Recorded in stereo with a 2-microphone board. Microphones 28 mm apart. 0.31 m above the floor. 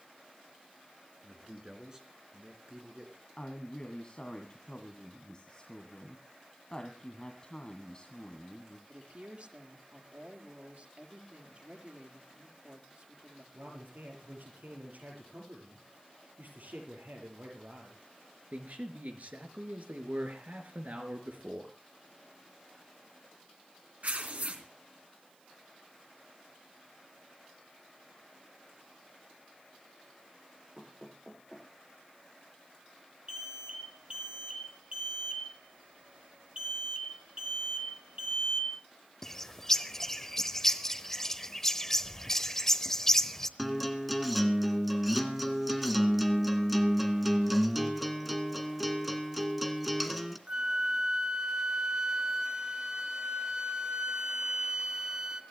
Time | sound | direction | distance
1.2 | a man speaking | 20° right (ahead or behind) | 4 m
3.4 | a woman speaking | 30° left (ahead or behind) | 1.9 m
8.9 | a woman speaking | 55° right (ahead or behind) | 4.5 m
13.5 | a man speaking | 80° right | 6.5 m
18.5 | a man speaking | 60° right (ahead or behind) | 4 m
24.0 | tearing paper | 65° right (ahead or behind) | 4 m
30.8 | knocking | centre (ahead or behind) | 5.5 m
33.3 | an alarm | 40° right (ahead or behind) | 3.5 m
39.2 | a bird | 15° left (ahead or behind) | 0.9 m
43.6 | a guitar | centre (ahead or behind) | 1.6 m
50.5 | a flute | 25° right (ahead or behind) | 1.0 m